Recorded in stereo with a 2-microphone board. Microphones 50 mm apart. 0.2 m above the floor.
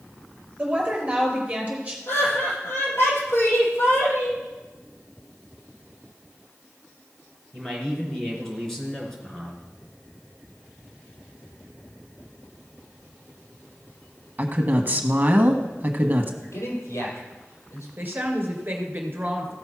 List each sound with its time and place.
0.6 s a woman speaking: 20° right (ahead or behind), 4.5 m
2.1 s laughter: 50° left (ahead or behind), 5.5 m
7.5 s a man speaking: 10° left (ahead or behind), 3.5 m
14.4 s a woman speaking: 35° right (ahead or behind), 1.2 m
16.4 s a man speaking: 70° left (ahead or behind), 5 m
18.0 s a woman speaking: 35° right (ahead or behind), 2.5 m